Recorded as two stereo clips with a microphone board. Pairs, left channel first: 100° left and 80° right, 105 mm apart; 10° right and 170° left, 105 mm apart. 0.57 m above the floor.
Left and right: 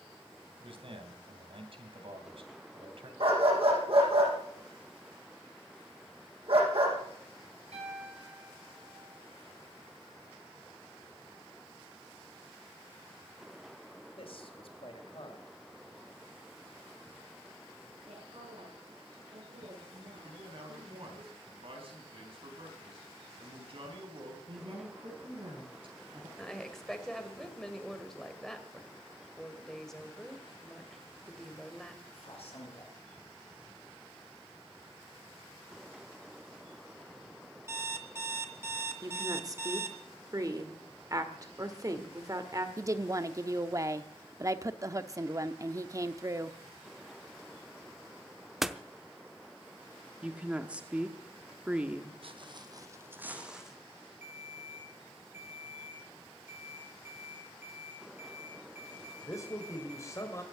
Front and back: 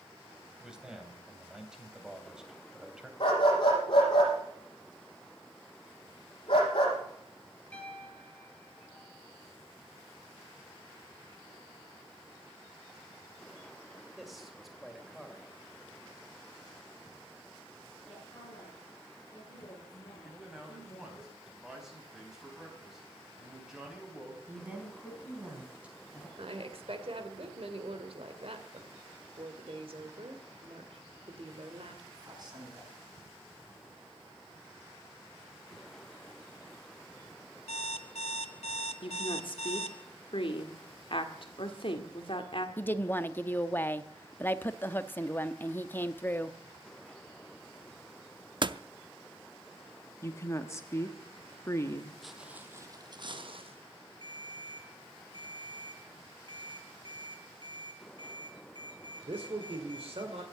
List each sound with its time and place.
0.6 s a man speaking: 110° right, 3 m
3.2 s a dog barking: 50° right, 5 m
7.7 s a piano: 90° right, 2.5 m
14.2 s a man speaking: 80° left, 3 m
18.1 s a woman speaking: 70° right, 9.5 m
20.2 s a man speaking: 105° right, 4.5 m
24.5 s a woman speaking: 115° right, 5.5 m
26.4 s a woman speaking: 175° right, 2 m
32.1 s a man speaking: 120° left, 6.5 m
37.7 s an alarm clock: 15° right, 1.9 m
39.0 s a woman speaking: 30° right, 1.8 m
42.8 s a woman speaking: 70° right, 0.7 m
48.6 s a door slam: 165° right, 0.6 m
50.2 s a woman speaking: 15° right, 1.0 m
52.2 s footsteps: 100° right, 1.4 m; by 53.8 s 165° right, 1.9 m
54.2 s a ringtone: 150° right, 4.5 m
59.2 s a man speaking: 160° left, 2.0 m